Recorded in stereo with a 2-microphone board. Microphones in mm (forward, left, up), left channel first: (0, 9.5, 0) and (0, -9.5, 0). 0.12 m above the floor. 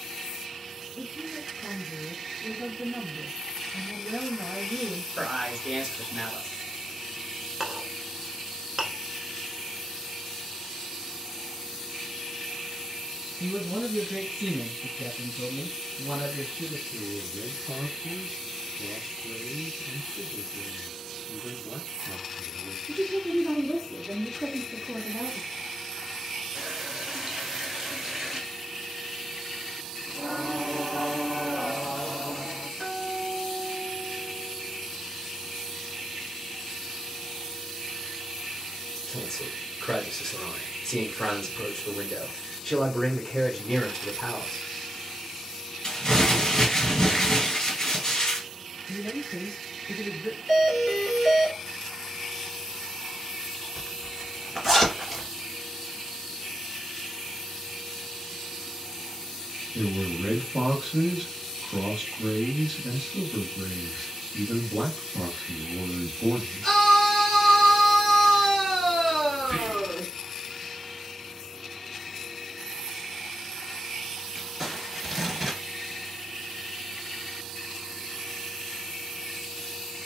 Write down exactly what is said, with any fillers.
The human conduit was of the number, and had well nigh ruined her eyes danced with malice. He was one of your great seamen, the captain told me. One of your shrewdest. He was red horses, cross blades, and silver blades. He was what? You just look at his own whistles, and you couldn't support it out. Fancy, cried Missus Roy, seeing Franz approach the window. Shall I bring the carriage nearer to the palace? In any case, if it is good. There were red foxes, crossed grays, and silver grays. Even black foxes were reported.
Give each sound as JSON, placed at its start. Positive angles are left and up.
{"t": 1.0, "sound": "a woman speaking", "side_deg": -30, "distance_m": 1.4}
{"t": 5.2, "sound": "a man speaking", "side_deg": -35, "distance_m": 2.0}
{"t": 7.6, "sound": "a clink", "side_deg": -25, "distance_m": 0.7}
{"t": 13.4, "sound": "a man speaking", "side_deg": -15, "distance_m": 1.9}
{"t": 16.9, "sound": "a man speaking", "side_deg": 10, "distance_m": 1.9}
{"t": 22.9, "sound": "a woman speaking", "side_deg": -5, "distance_m": 1.3}
{"t": 26.6, "sound": "a running tap", "side_deg": -30, "distance_m": 1.2}
{"t": 30.1, "sound": "singing", "side_deg": -15, "distance_m": 0.8}
{"t": 32.8, "sound": "a guitar", "side_deg": 5, "distance_m": 1.7}
{"t": 39.1, "sound": "a man speaking", "side_deg": 20, "distance_m": 1.3}
{"t": 45.8, "sound": "crumpling", "side_deg": 30, "distance_m": 1.7}
{"t": 48.9, "sound": "a man speaking", "side_deg": 15, "distance_m": 1.7}
{"t": 50.5, "sound": "a doorbell", "side_deg": 30, "distance_m": 2.5}
{"t": 53.8, "sound": "a zipper", "side_deg": -5, "distance_m": 1.9}
{"t": 59.7, "sound": "a man speaking", "side_deg": -20, "distance_m": 1.4}
{"t": 66.6, "sound": "a scream", "side_deg": -5, "distance_m": 1.3}
{"t": 69.4, "sound": "whispering", "side_deg": -20, "distance_m": 1.6}
{"t": 74.3, "sound": "crumpling", "side_deg": -20, "distance_m": 1.3}